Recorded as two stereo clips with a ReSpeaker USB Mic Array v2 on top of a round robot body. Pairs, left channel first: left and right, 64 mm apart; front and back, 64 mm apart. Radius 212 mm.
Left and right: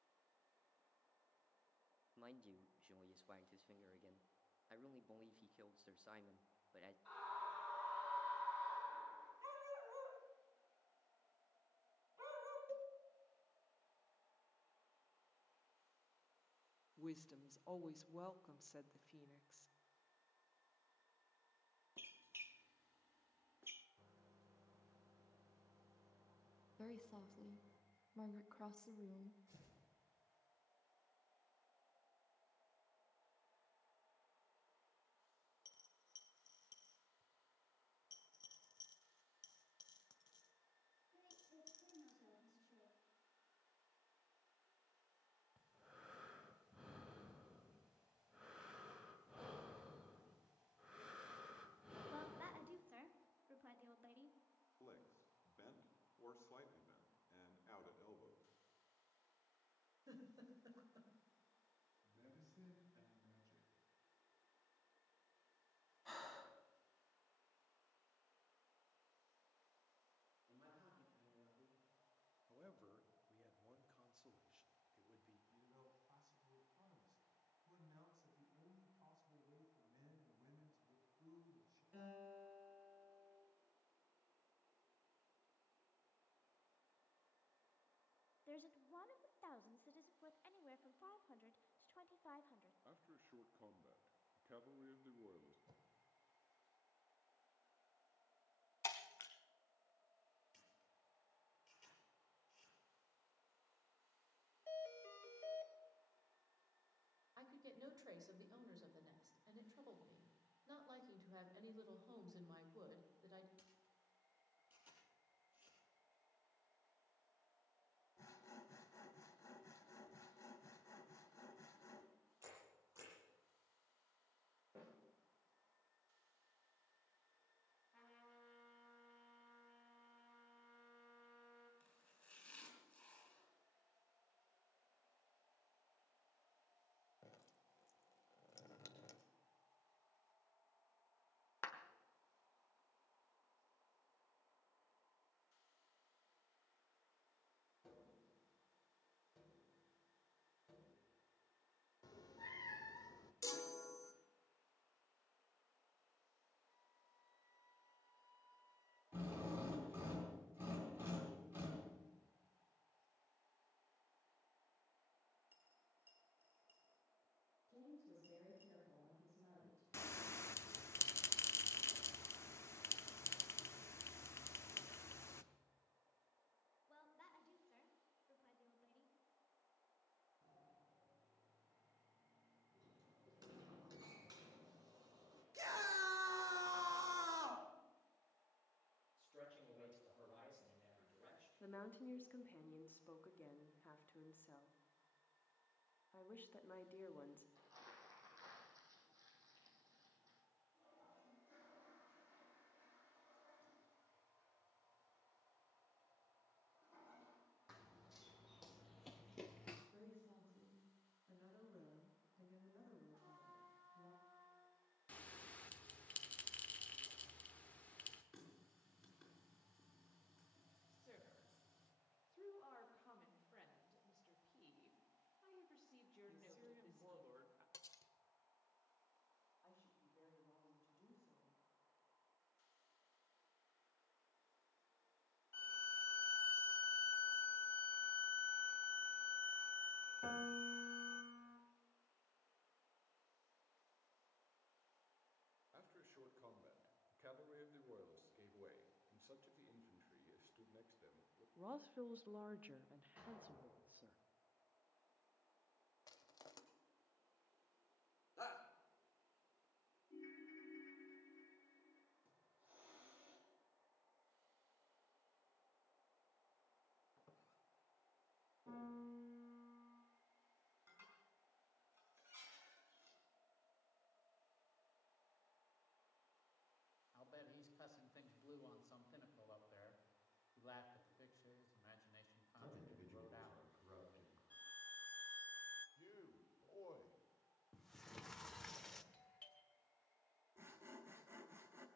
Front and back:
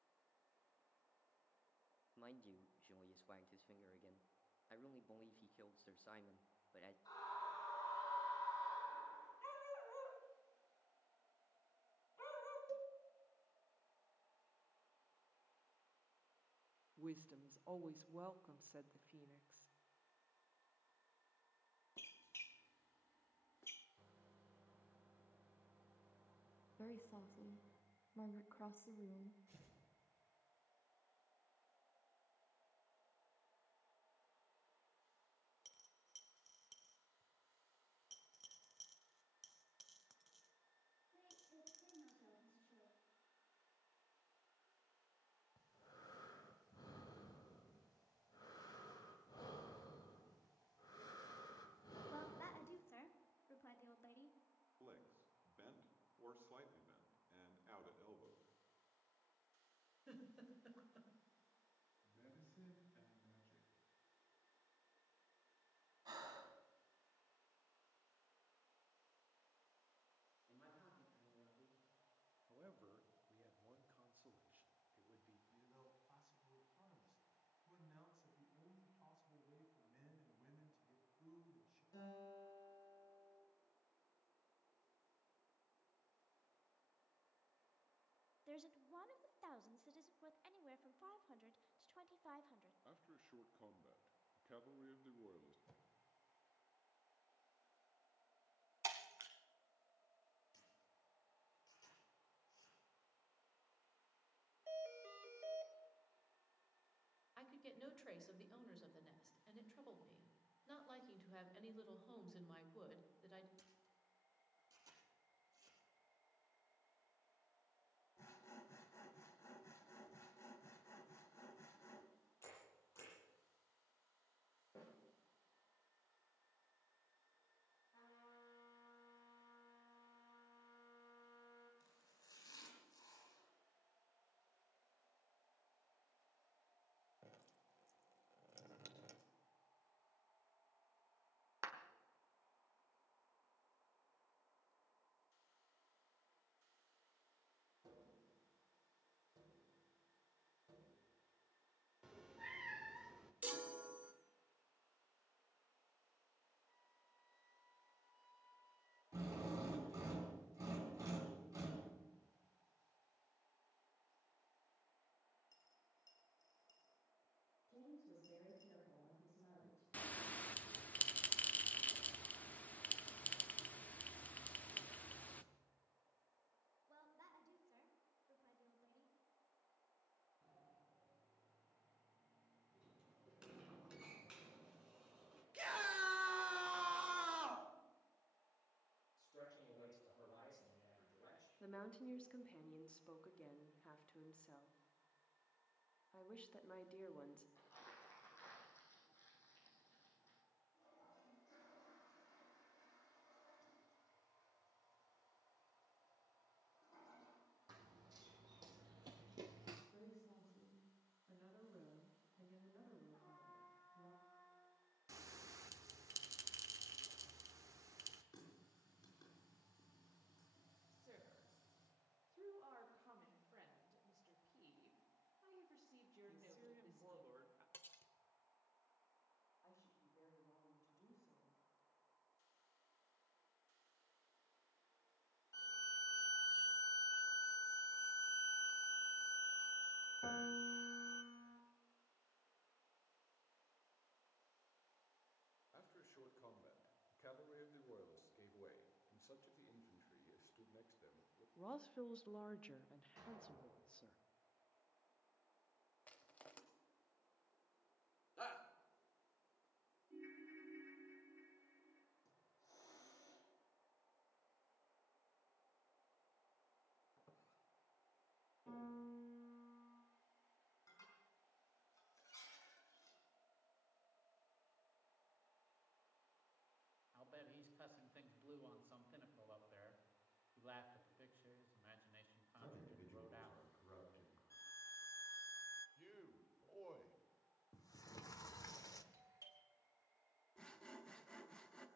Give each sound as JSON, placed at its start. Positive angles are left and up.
{"t": 2.2, "sound": "a man speaking", "azimuth_deg": -35, "distance_m": 0.9}
{"t": 7.0, "sound": "a scream", "azimuth_deg": -15, "distance_m": 5.5}
{"t": 9.4, "sound": "a dog barking", "azimuth_deg": -50, "distance_m": 2.5}
{"t": 12.7, "sound": "a cowbell", "azimuth_deg": -150, "distance_m": 0.8}
{"t": 17.0, "sound": "a woman speaking", "azimuth_deg": 175, "distance_m": 0.8}
{"t": 22.0, "sound": "a squeak", "azimuth_deg": -45, "distance_m": 0.7}
{"t": 24.0, "sound": "a microwave", "azimuth_deg": -120, "distance_m": 1.9}
{"t": 26.8, "sound": "a woman speaking", "azimuth_deg": 20, "distance_m": 1.1}
{"t": 29.5, "sound": "tearing paper", "azimuth_deg": -130, "distance_m": 6.5}
{"t": 35.6, "sound": "a dropped coin", "azimuth_deg": 90, "distance_m": 0.7}
{"t": 41.1, "sound": "a woman speaking", "azimuth_deg": -70, "distance_m": 6.0}
{"t": 45.6, "sound": "breathing", "azimuth_deg": -10, "distance_m": 1.5}
{"t": 52.1, "sound": "a woman speaking", "azimuth_deg": -35, "distance_m": 1.9}
{"t": 54.8, "sound": "a man speaking", "azimuth_deg": 130, "distance_m": 2.0}
{"t": 60.1, "sound": "a giggle", "azimuth_deg": -100, "distance_m": 2.5}
{"t": 62.0, "sound": "a man speaking", "azimuth_deg": -60, "distance_m": 8.0}
{"t": 66.0, "sound": "breathing", "azimuth_deg": 180, "distance_m": 2.0}
{"t": 70.5, "sound": "a man speaking", "azimuth_deg": -70, "distance_m": 7.5}
{"t": 72.5, "sound": "a man speaking", "azimuth_deg": -160, "distance_m": 1.6}
{"t": 75.5, "sound": "a man speaking", "azimuth_deg": -100, "distance_m": 3.5}
{"t": 81.9, "sound": "a guitar", "azimuth_deg": -25, "distance_m": 8.0}
{"t": 88.5, "sound": "a woman speaking", "azimuth_deg": 110, "distance_m": 1.0}
{"t": 92.8, "sound": "a man speaking", "azimuth_deg": -115, "distance_m": 1.0}
{"t": 95.7, "sound": "a whoosh", "azimuth_deg": -85, "distance_m": 0.9}
{"t": 98.8, "sound": "breaking glass", "azimuth_deg": 135, "distance_m": 0.8}
{"t": 100.5, "sound": "a camera shutter", "azimuth_deg": -5, "distance_m": 7.5}
{"t": 104.7, "sound": "a doorbell", "azimuth_deg": 135, "distance_m": 2.5}
{"t": 107.4, "sound": "a woman speaking", "azimuth_deg": -85, "distance_m": 2.0}
{"t": 113.6, "sound": "a camera shutter", "azimuth_deg": -155, "distance_m": 3.5}
{"t": 118.2, "sound": "sawing", "azimuth_deg": 45, "distance_m": 0.9}
{"t": 122.4, "sound": "a camera shutter", "azimuth_deg": -45, "distance_m": 9.0}
{"t": 124.8, "sound": "a snare drum", "azimuth_deg": -40, "distance_m": 9.5}
{"t": 127.9, "sound": "a trumpet", "azimuth_deg": 0, "distance_m": 4.5}
{"t": 131.8, "sound": "chopping", "azimuth_deg": 15, "distance_m": 4.0}
{"t": 137.2, "sound": "dripping", "azimuth_deg": 135, "distance_m": 0.8}
{"t": 141.6, "sound": "a clap", "azimuth_deg": 140, "distance_m": 1.7}
{"t": 147.8, "sound": "tapping", "azimuth_deg": 175, "distance_m": 2.5}
{"t": 152.0, "sound": "a cat meowing", "azimuth_deg": 100, "distance_m": 1.1}
{"t": 153.4, "sound": "a chime", "azimuth_deg": 115, "distance_m": 1.6}
{"t": 156.7, "sound": "a flute", "azimuth_deg": -85, "distance_m": 3.5}
{"t": 159.1, "sound": "a drill", "azimuth_deg": -145, "distance_m": 4.5}
{"t": 165.5, "sound": "a dropped coin", "azimuth_deg": -30, "distance_m": 1.5}
{"t": 167.7, "sound": "a woman speaking", "azimuth_deg": -45, "distance_m": 4.5}
{"t": 169.9, "sound": "a bell", "azimuth_deg": 55, "distance_m": 0.9}
{"t": 176.9, "sound": "a woman speaking", "azimuth_deg": 165, "distance_m": 3.0}
{"t": 180.4, "sound": "a sliding door", "azimuth_deg": -105, "distance_m": 3.5}
{"t": 185.5, "sound": "a scream", "azimuth_deg": -110, "distance_m": 2.5}
{"t": 189.2, "sound": "a man speaking", "azimuth_deg": -20, "distance_m": 10.0}
{"t": 191.6, "sound": "a woman speaking", "azimuth_deg": 60, "distance_m": 1.6}
{"t": 197.6, "sound": "crumpling", "azimuth_deg": -55, "distance_m": 5.0}
{"t": 200.7, "sound": "a toilet flushing", "azimuth_deg": -25, "distance_m": 8.0}
{"t": 207.7, "sound": "running footsteps", "azimuth_deg": -175, "distance_m": 1.8}
{"t": 209.9, "sound": "a woman speaking", "azimuth_deg": -30, "distance_m": 7.5}
{"t": 211.3, "sound": "a woman speaking", "azimuth_deg": -125, "distance_m": 4.5}
{"t": 213.1, "sound": "a trumpet", "azimuth_deg": -50, "distance_m": 3.0}
{"t": 215.1, "sound": "a bell", "azimuth_deg": 155, "distance_m": 1.1}
{"t": 218.3, "sound": "a running tap", "azimuth_deg": 0, "distance_m": 5.0}
{"t": 220.9, "sound": "a woman speaking", "azimuth_deg": 165, "distance_m": 2.0}
{"t": 226.3, "sound": "a woman speaking", "azimuth_deg": -135, "distance_m": 2.0}
{"t": 227.7, "sound": "cutlery clinking", "azimuth_deg": 55, "distance_m": 1.1}
{"t": 229.6, "sound": "a woman speaking", "azimuth_deg": 25, "distance_m": 2.5}
{"t": 235.5, "sound": "a violin", "azimuth_deg": 30, "distance_m": 1.5}
{"t": 240.2, "sound": "a piano", "azimuth_deg": -30, "distance_m": 1.2}
{"t": 245.7, "sound": "a man speaking", "azimuth_deg": -40, "distance_m": 2.0}
{"t": 251.6, "sound": "a woman speaking", "azimuth_deg": -55, "distance_m": 0.8}
{"t": 253.2, "sound": "an explosion", "azimuth_deg": -155, "distance_m": 3.5}
{"t": 256.1, "sound": "crushing", "azimuth_deg": 65, "distance_m": 0.9}
{"t": 258.4, "sound": "a shout", "azimuth_deg": 65, "distance_m": 2.0}
{"t": 260.1, "sound": "a ringtone", "azimuth_deg": 125, "distance_m": 2.5}
{"t": 262.2, "sound": "a hiss", "azimuth_deg": -25, "distance_m": 3.0}
{"t": 267.2, "sound": "a squeak", "azimuth_deg": 40, "distance_m": 1.2}
{"t": 268.7, "sound": "a piano", "azimuth_deg": -70, "distance_m": 6.5}
{"t": 270.9, "sound": "dishes clattering", "azimuth_deg": -35, "distance_m": 4.5}
{"t": 277.1, "sound": "a man speaking", "azimuth_deg": 120, "distance_m": 2.5}
{"t": 282.6, "sound": "a man speaking", "azimuth_deg": -50, "distance_m": 5.0}
{"t": 284.5, "sound": "a violin", "azimuth_deg": 30, "distance_m": 0.9}
{"t": 286.0, "sound": "a man speaking", "azimuth_deg": 85, "distance_m": 2.5}
{"t": 287.7, "sound": "a sliding door", "azimuth_deg": 5, "distance_m": 1.3}
{"t": 289.1, "sound": "a doorbell", "azimuth_deg": 160, "distance_m": 2.5}
{"t": 290.6, "sound": "sawing", "azimuth_deg": -70, "distance_m": 1.7}